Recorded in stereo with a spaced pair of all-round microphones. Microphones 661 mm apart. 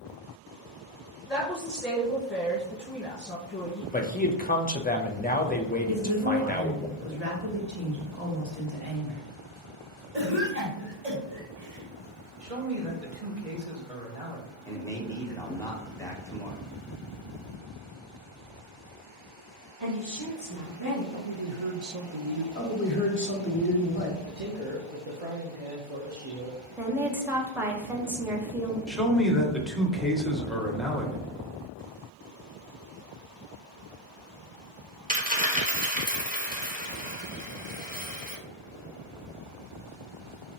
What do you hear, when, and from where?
1.3 s a woman speaking: 15° left (ahead or behind), 1.4 m
3.9 s a man speaking: 15° left (ahead or behind), 0.6 m
5.9 s a woman speaking: 70° right (ahead or behind), 1.6 m
10.1 s a cough: 80° right, 1.6 m
12.4 s a man speaking: 55° right (ahead or behind), 1.4 m
14.7 s a man speaking: 5° left (ahead or behind), 0.9 m
19.8 s a woman speaking: 30° right (ahead or behind), 2 m
21.1 s a man speaking: 45° right (ahead or behind), 0.6 m
22.6 s a man speaking: 15° left (ahead or behind), 1.0 m
24.2 s a man speaking: 45° right (ahead or behind), 1.0 m
26.8 s a woman speaking: 5° right (ahead or behind), 0.9 m
28.9 s a man speaking: centre (ahead or behind), 1.0 m
35.1 s a dropped coin: 15° right (ahead or behind), 0.9 m